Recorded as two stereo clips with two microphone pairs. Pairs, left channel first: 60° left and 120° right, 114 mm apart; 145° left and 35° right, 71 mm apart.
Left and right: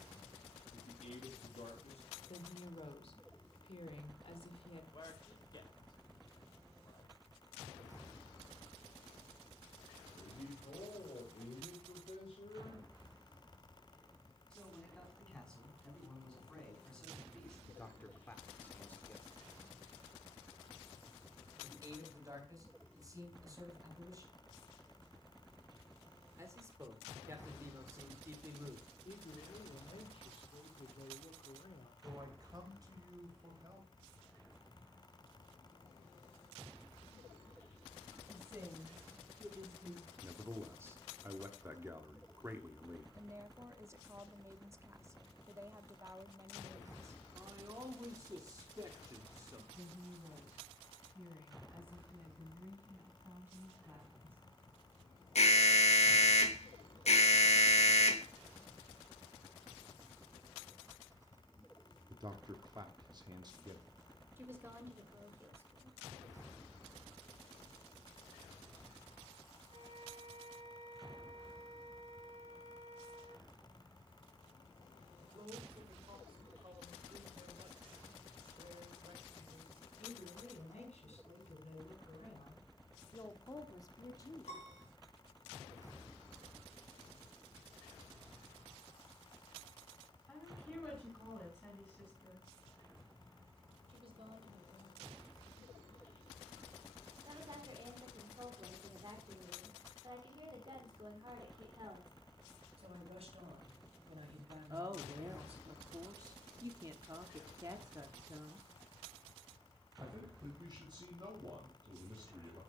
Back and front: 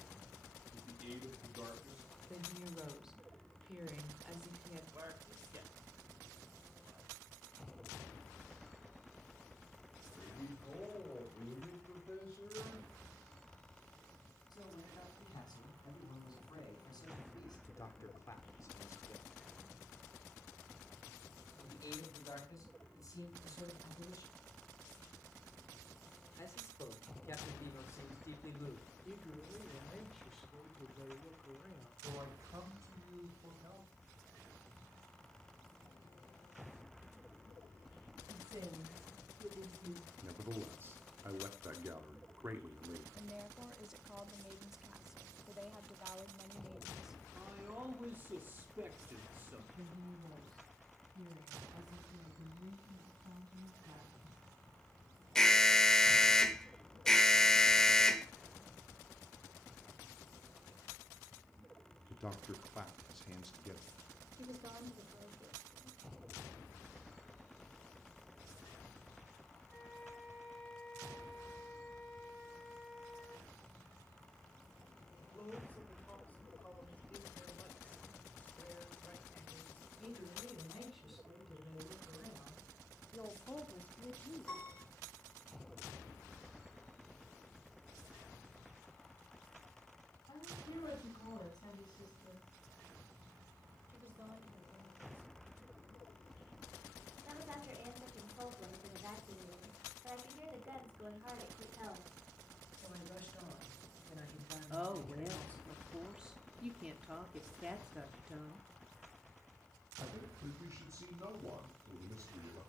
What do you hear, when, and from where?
0.7 s a man speaking: 50° left, 4 m
2.3 s a woman speaking: 45° left, 1.7 m
4.9 s a man speaking: 15° left, 2 m
10.1 s a man speaking: 80° left, 2.5 m
14.5 s a man speaking: 140° left, 5.5 m
17.7 s a man speaking: 130° left, 1.5 m
21.6 s a man speaking: straight behind, 3.5 m
26.4 s a man speaking: straight behind, 1.9 m
29.1 s a man speaking: 65° left, 1.3 m
32.0 s a man speaking: 70° right, 3 m
38.3 s a woman speaking: 55° right, 2.5 m
40.2 s a man speaking: 65° right, 1.2 m
43.1 s a woman speaking: 110° right, 0.7 m
47.4 s a man speaking: 80° right, 1.0 m
49.8 s a woman speaking: 50° right, 4.5 m
55.4 s an alarm: 65° left, 0.9 m
62.1 s a man speaking: 130° right, 0.8 m
64.4 s a woman speaking: 55° right, 1.6 m
69.7 s a flute: 130° right, 4.5 m
75.2 s a man speaking: 150° right, 2.5 m
80.0 s a man speaking: 55° left, 6 m
83.1 s a woman speaking: 100° left, 1.1 m
84.4 s a piano: 70° left, 5 m
90.3 s a woman speaking: 150° left, 4.5 m
93.9 s a woman speaking: 90° right, 2 m
97.2 s a woman speaking: 90° right, 2.0 m
102.8 s a man speaking: 145° right, 3.5 m
104.7 s a woman speaking: 100° right, 0.8 m
110.0 s a man speaking: 70° right, 2.5 m